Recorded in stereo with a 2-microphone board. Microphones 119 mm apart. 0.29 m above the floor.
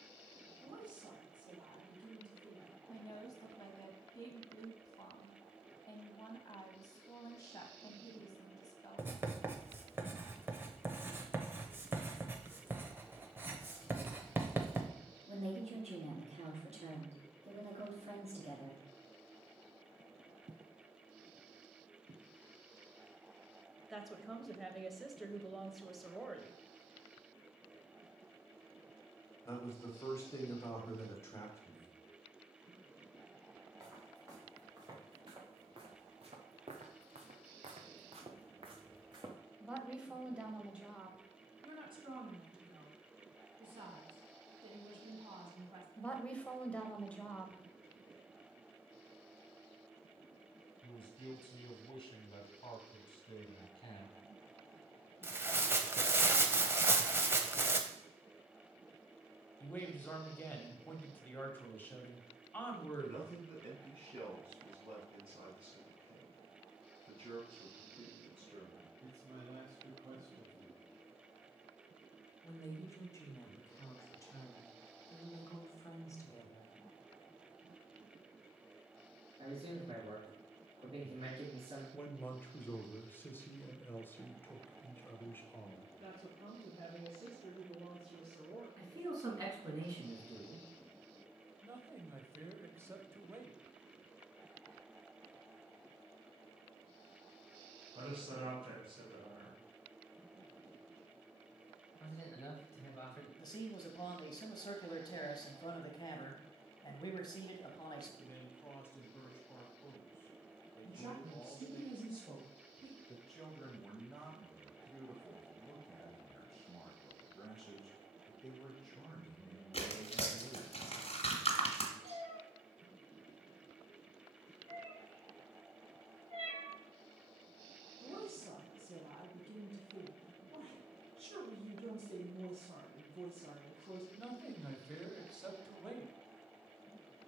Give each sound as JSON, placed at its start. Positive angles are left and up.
{"t": 0.6, "sound": "a woman speaking", "side_deg": -40, "distance_m": 3.0}
{"t": 2.9, "sound": "a woman speaking", "side_deg": 35, "distance_m": 1.6}
{"t": 9.0, "sound": "writing", "side_deg": -20, "distance_m": 0.9}
{"t": 15.3, "sound": "a woman speaking", "side_deg": -75, "distance_m": 3.0}
{"t": 20.5, "sound": "footsteps", "side_deg": -40, "distance_m": 0.5}
{"t": 23.9, "sound": "a woman speaking", "side_deg": 0, "distance_m": 1.0}
{"t": 29.4, "sound": "a man speaking", "side_deg": 25, "distance_m": 1.6}
{"t": 33.8, "sound": "footsteps", "side_deg": -30, "distance_m": 3.0}
{"t": 39.6, "sound": "a woman speaking", "side_deg": -10, "distance_m": 1.2}
{"t": 41.6, "sound": "a woman speaking", "side_deg": -45, "distance_m": 2.5}
{"t": 46.0, "sound": "a woman speaking", "side_deg": 10, "distance_m": 0.9}
{"t": 50.8, "sound": "a man speaking", "side_deg": 45, "distance_m": 2.0}
{"t": 55.2, "sound": "tearing paper", "side_deg": -20, "distance_m": 0.8}
{"t": 59.6, "sound": "a man speaking", "side_deg": 15, "distance_m": 1.4}
{"t": 63.0, "sound": "a man speaking", "side_deg": -55, "distance_m": 3.5}
{"t": 69.0, "sound": "a man speaking", "side_deg": -30, "distance_m": 1.4}
{"t": 72.4, "sound": "a woman speaking", "side_deg": 30, "distance_m": 1.5}
{"t": 79.4, "sound": "a man speaking", "side_deg": -55, "distance_m": 3.0}
{"t": 81.9, "sound": "a man speaking", "side_deg": 20, "distance_m": 0.9}
{"t": 86.0, "sound": "a woman speaking", "side_deg": -65, "distance_m": 2.0}
{"t": 88.8, "sound": "a man speaking", "side_deg": -35, "distance_m": 2.5}
{"t": 91.6, "sound": "a man speaking", "side_deg": -20, "distance_m": 0.9}
{"t": 98.0, "sound": "a man speaking", "side_deg": -50, "distance_m": 2.5}
{"t": 102.0, "sound": "a man speaking", "side_deg": 25, "distance_m": 1.8}
{"t": 103.4, "sound": "a man speaking", "side_deg": 35, "distance_m": 1.5}
{"t": 108.2, "sound": "a man speaking", "side_deg": 20, "distance_m": 1.1}
{"t": 110.8, "sound": "a woman speaking", "side_deg": -45, "distance_m": 1.9}
{"t": 113.1, "sound": "a man speaking", "side_deg": 0, "distance_m": 1.1}
{"t": 119.7, "sound": "tearing paper", "side_deg": 65, "distance_m": 1.4}
{"t": 122.0, "sound": "a cat meowing", "side_deg": -70, "distance_m": 2.5}
{"t": 128.0, "sound": "a woman speaking", "side_deg": -65, "distance_m": 3.0}
{"t": 134.1, "sound": "a man speaking", "side_deg": -5, "distance_m": 1.6}